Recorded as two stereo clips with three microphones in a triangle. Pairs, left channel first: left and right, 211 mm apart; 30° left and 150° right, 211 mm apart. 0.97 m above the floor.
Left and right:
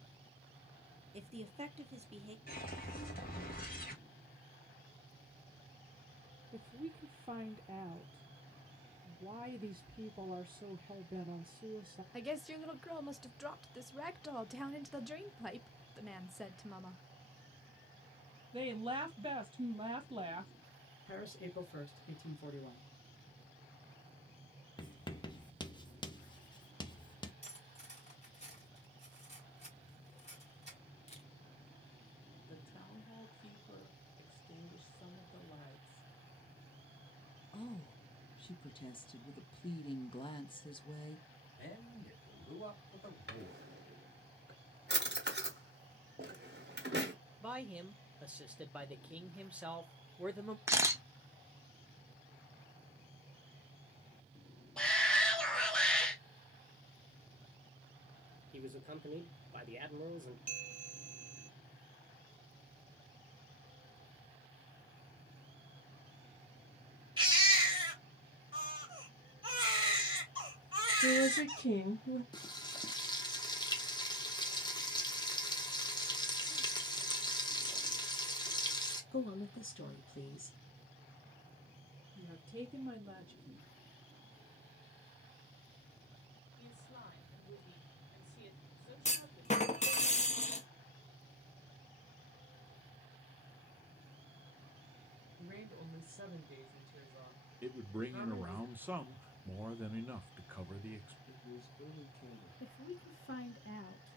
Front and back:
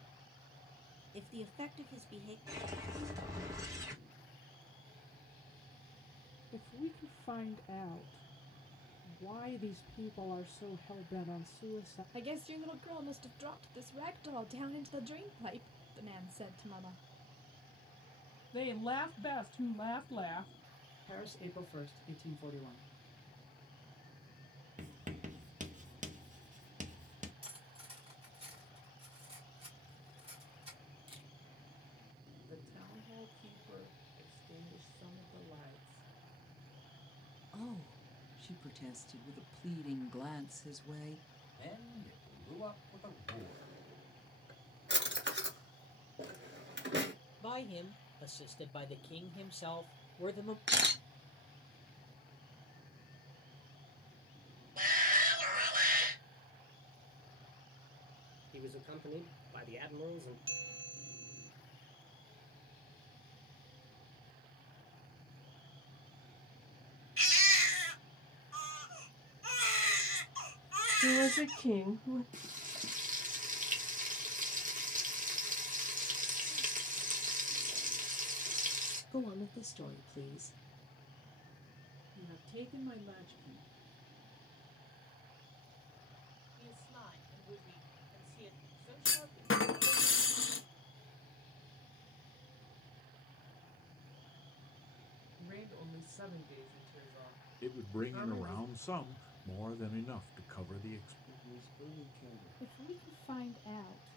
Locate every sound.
1.1 s a woman speaking: 120° right, 0.9 m
2.5 s a whoosh: 135° left, 1.8 m
6.5 s a woman speaking: 30° right, 0.6 m
12.1 s a woman speaking: straight behind, 0.6 m
18.5 s a woman speaking: 35° right, 0.9 m
21.1 s a man speaking: 90° left, 1.8 m
24.8 s writing: 160° left, 0.7 m
27.4 s cutlery clinking: 150° left, 2 m
31.1 s a camera shutter: 145° left, 1.3 m
32.5 s a woman speaking: 155° left, 1.5 m
37.5 s a woman speaking: 120° left, 0.7 m
41.6 s a man speaking: 95° left, 2.5 m
43.3 s a drawer: 120° right, 1.1 m
47.4 s a man speaking: 10° right, 0.9 m
50.7 s a camera shutter: 165° right, 0.9 m
54.8 s a shout: 175° left, 1.5 m
58.5 s a man speaking: 130° right, 1.2 m
60.5 s a bell: 140° right, 0.9 m
67.2 s a baby crying: 160° right, 1.9 m
71.0 s a woman speaking: 115° left, 1.4 m
72.3 s frying: 160° left, 1.1 m
79.1 s a woman speaking: 85° left, 1.4 m
82.2 s a woman speaking: 170° right, 1.7 m
86.6 s a woman speaking: 120° left, 2.5 m
89.0 s a clunk: 40° left, 0.6 m
95.4 s a woman speaking: 125° right, 1.2 m
97.6 s a man speaking: 25° right, 0.7 m
101.3 s a man speaking: 65° left, 1.3 m
102.6 s a woman speaking: 90° left, 1.3 m